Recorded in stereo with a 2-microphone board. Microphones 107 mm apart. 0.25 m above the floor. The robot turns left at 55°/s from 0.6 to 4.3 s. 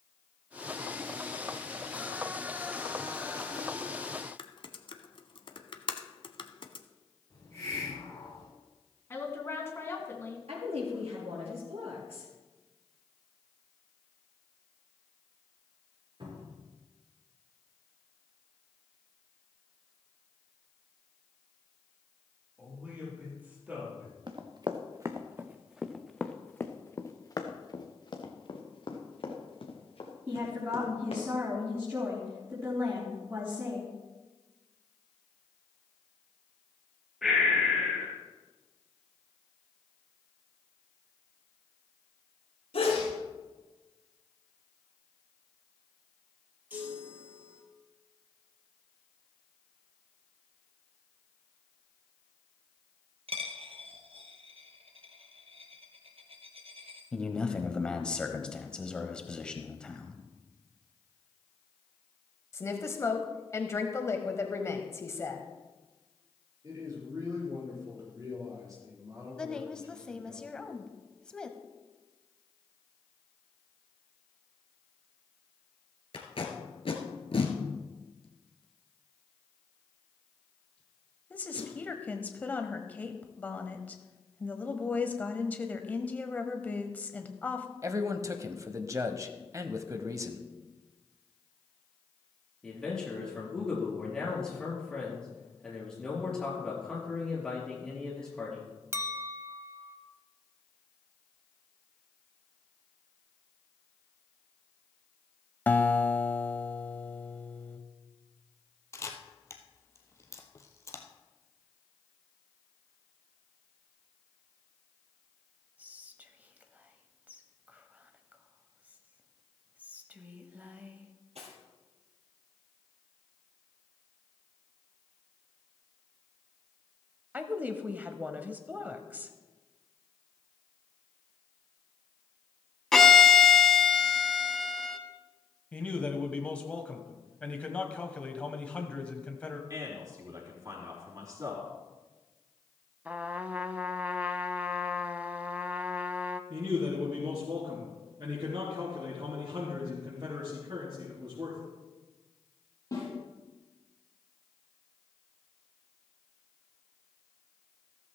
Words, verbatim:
I looked around triumphantly. I believe we had one of his books. Only a bit stubbed. He had forgotten his sorrow and his joy that the lamb was saved. He knew nothing of the man's circumstances or of his position in the town. Sniff the smoke and drink the liquid that remains, he said. It is really wonderful to realize the amount of... The name is the same as your own, Smith. Missus Peterkins put on her cape bonnet, and the little boys got into their India rubber boots and off. Everyone took him for the judge, and with good reason. The adventurers from Oogaboo were now his firm friends, and there was no more talk about conquering and binding any of his party. Streetlights Chronicles. Streetlight. I believe we had one of his books. He knew that it would be most welcome, and he could not calculate how many hundreds in Confederate... And I'll see what I can find out for myself. He knew that it would be most welcome, and he could not calculate how many hundreds in Confederacy currency it was worth.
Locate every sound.
4.4 s typing on a keyboard: 55° left (ahead or behind), 0.8 m
7.3 s a hiss: 30° left (ahead or behind), 6.5 m
9.1 s a woman speaking: 25° left (ahead or behind), 3 m
10.5 s a woman speaking: 75° right (ahead or behind), 5 m
16.2 s a cupboard door: 50° right (ahead or behind), 6 m
22.6 s a man speaking: 15° right (ahead or behind), 5.5 m
24.3 s running footsteps: 45° right (ahead or behind), 1.5 m; by 31.2 s 65° left (ahead or behind), 3.5 m
30.3 s a woman speaking: 25° right (ahead or behind), 3.5 m
37.2 s breathing: 5° right (ahead or behind), 4 m
42.7 s a sneeze: 70° left (ahead or behind), 7 m
46.7 s a chime: 15° right (ahead or behind), 5.5 m
53.3 s a dropped coin: 65° right (ahead or behind), 1.4 m
57.1 s a man speaking: 10° left (ahead or behind), 1.3 m
62.5 s a woman speaking: 25° left (ahead or behind), 1.1 m
66.6 s a man speaking: 35° right (ahead or behind), 6 m
69.4 s a woman speaking: 5° left (ahead or behind), 1.1 m
76.1 s tape being pulled: 60° left (ahead or behind), 2.0 m
81.3 s a woman speaking: 15° left (ahead or behind), 1.1 m
87.8 s a man speaking: 30° right (ahead or behind), 1.0 m
92.6 s a man speaking: 5° left (ahead or behind), 5 m
98.9 s a clink: 25° right (ahead or behind), 0.7 m
105.7 s a guitar: 15° left (ahead or behind), 0.7 m
108.9 s a camera shutter: 30° left (ahead or behind), 1.3 m
115.8 s whispering: 15° right (ahead or behind), 1.1 m
121.3 s cutlery clinking: 80° right, 3.5 m
127.3 s a woman speaking: 15° right (ahead or behind), 1.0 m
132.9 s a violin: 5° left (ahead or behind), 1.2 m
135.7 s a man speaking: 10° left (ahead or behind), 1.6 m
139.7 s a man speaking: 35° right (ahead or behind), 4.5 m
143.1 s a trumpet: 15° right (ahead or behind), 0.7 m
146.5 s a man speaking: 45° right (ahead or behind), 4 m
152.9 s a snare drum: 35° left (ahead or behind), 6.5 m